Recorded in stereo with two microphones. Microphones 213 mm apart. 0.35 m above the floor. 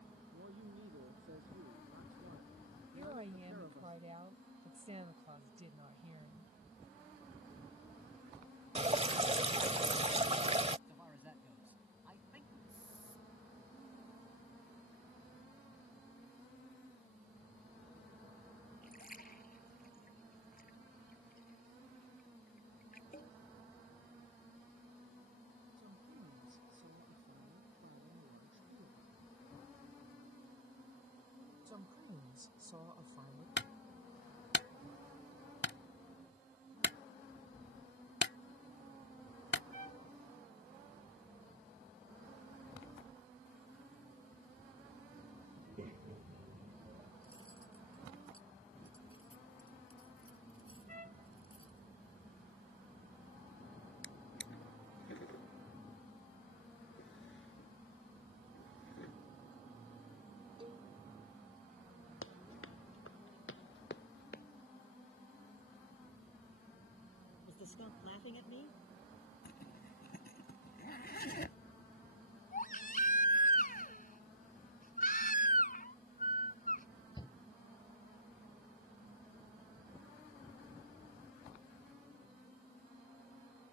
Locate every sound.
0.3 s a man speaking: 80° right; by 3.9 s 75° right (ahead or behind)
3.0 s a woman speaking: 30° right (ahead or behind)
8.8 s dripping: 30° right (ahead or behind)
10.9 s a man speaking: 10° right (ahead or behind)
12.7 s a hiss: 65° right (ahead or behind)
18.8 s a splash: 45° left (ahead or behind)
25.8 s a woman speaking: 65° right (ahead or behind)
31.7 s a woman speaking: 20° right (ahead or behind)
33.6 s a clunk: 55° left (ahead or behind)
39.7 s a trumpet: 35° left (ahead or behind)
45.6 s a child speaking: 40° right (ahead or behind)
47.2 s cutlery clinking: 25° left (ahead or behind)
50.9 s a trumpet: 40° right (ahead or behind)
54.0 s a drawer: 70° left (ahead or behind)
60.6 s a cowbell: 25° right (ahead or behind)
62.2 s running footsteps: 80° left; by 64.4 s 45° left (ahead or behind)
67.5 s a man speaking: 80° left
69.5 s a zipper: 50° left (ahead or behind)
72.5 s a baby crying: 40° left (ahead or behind)
77.2 s a shout: 20° left (ahead or behind)